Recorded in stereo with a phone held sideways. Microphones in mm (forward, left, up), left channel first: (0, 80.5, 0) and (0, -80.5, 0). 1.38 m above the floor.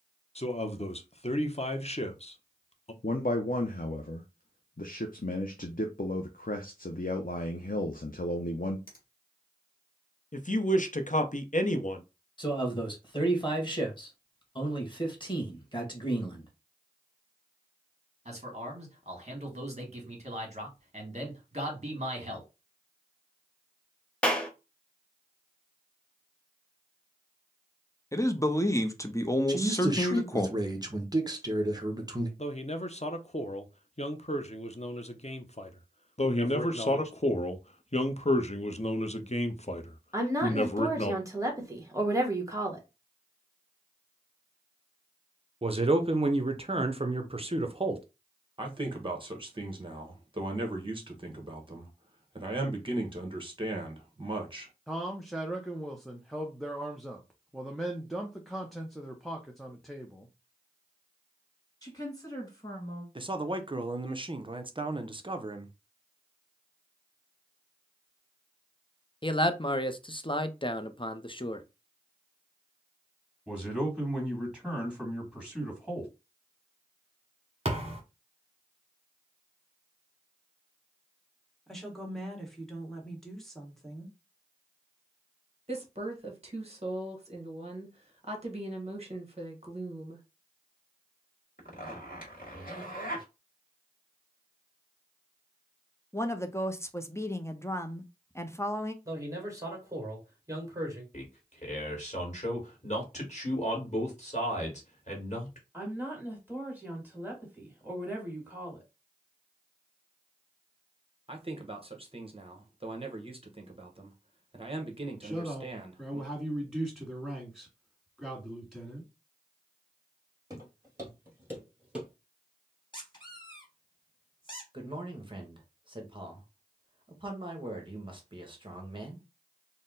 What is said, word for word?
So of those thirty-five ships, one by one, however, the ships managed to dip below the crests of the outlying hills until only one... If you wish to copy anyone... So of those thirty-five ships, only fifteen got to Greenland. As for arms, I'll handle those they give me till I drop, and then God be my help. It is believed to be almost certain to shriek with rage when Dick stared at her between... Though he never sought a quarrel, young Pershing was known as a game fighter. Though he never sought a quarrel, young Pershing was known as a game fighter. I'm not an authority on telepathy, or whatever you call it. Was it open when you returned from your pursuit of Holt? I think about such things now, though I never used to think about them, and I am beginning to understand much. Tom, Shadrach, and Wilson held their arms up, while the men dumped the contents of their pockets on the table. She considered for a moment. They saw the white girl in the machine glance down and discover him. He allowed Marius to slide down upon the shore. Was it open when you returned from your pursuit of Holt? I shall go mad if you don't let me do something. This birth of two souls into one ought to be an emotion for the gloom. One of the ghosts was beating a drum, and following... Though he never sought a quarrel, young Pershing... Take care, Sancho, not to chew on both sides, and not... I'm not an authority on telepathy, or whatever you call it. I think about such things now, though I never used to think about them, and I am beginning to Shut understand. Up, or I will have you reduced to their ranks, growled the lieutenant. Good morning, friend, said Paul. Upon my word, you must be a strong man.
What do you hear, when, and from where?
0.3 s a man speaking: 40° left (ahead or behind), 0.7 m
3.0 s a man speaking: 60° left (ahead or behind), 0.5 m
8.9 s a finger snap: 65° left (ahead or behind), 1.5 m
10.3 s a woman speaking: 55° left (ahead or behind), 0.6 m
12.4 s a man speaking: 30° left (ahead or behind), 1.4 m
18.2 s a man speaking: 45° right (ahead or behind), 1.6 m
24.2 s a clap: 5° left (ahead or behind), 0.8 m
28.1 s a man speaking: 20° left (ahead or behind), 0.6 m
29.5 s a man speaking: 25° right (ahead or behind), 0.9 m
32.4 s a man speaking: 45° left (ahead or behind), 0.6 m
36.2 s a man speaking: 45° left (ahead or behind), 0.6 m
40.1 s a woman speaking: 20° right (ahead or behind), 1.2 m
45.6 s a man speaking: 35° right (ahead or behind), 0.7 m
48.6 s a man speaking: 30° right (ahead or behind), 1.1 m
54.9 s a man speaking: centre (ahead or behind), 0.6 m
61.8 s a woman speaking: 20° left (ahead or behind), 1.9 m
63.1 s a man speaking: 30° right (ahead or behind), 0.5 m
69.2 s a man speaking: 30° left (ahead or behind), 0.5 m
73.5 s a man speaking: 5° right (ahead or behind), 2 m
77.7 s a thud: 40° right (ahead or behind), 1.2 m
81.7 s a woman speaking: centre (ahead or behind), 1.3 m
85.7 s a woman speaking: 40° right (ahead or behind), 1.3 m
91.6 s a zipper: 65° left (ahead or behind), 1.6 m
96.1 s a woman speaking: 15° left (ahead or behind), 0.6 m
99.0 s a man speaking: 20° right (ahead or behind), 1.8 m
101.1 s a man speaking: 45° left (ahead or behind), 1.9 m
105.7 s a woman speaking: 10° right (ahead or behind), 2.0 m
111.3 s a man speaking: 35° right (ahead or behind), 1.1 m
115.2 s a man speaking: 5° right (ahead or behind), 2 m
120.5 s footsteps: 25° right (ahead or behind), 1.9 m; by 122.1 s 5° right (ahead or behind), 1.4 m
122.9 s a squeak: 30° left (ahead or behind), 2 m
124.7 s a man speaking: 30° right (ahead or behind), 1.3 m